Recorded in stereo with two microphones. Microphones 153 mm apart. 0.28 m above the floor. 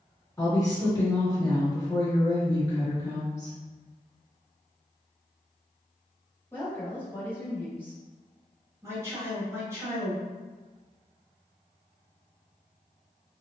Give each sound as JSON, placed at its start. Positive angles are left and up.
{"t": 0.4, "sound": "a woman speaking", "side_deg": 20, "distance_m": 1.4}
{"t": 6.5, "sound": "a woman speaking", "side_deg": 15, "distance_m": 1.2}
{"t": 8.8, "sound": "a man speaking", "side_deg": -20, "distance_m": 1.2}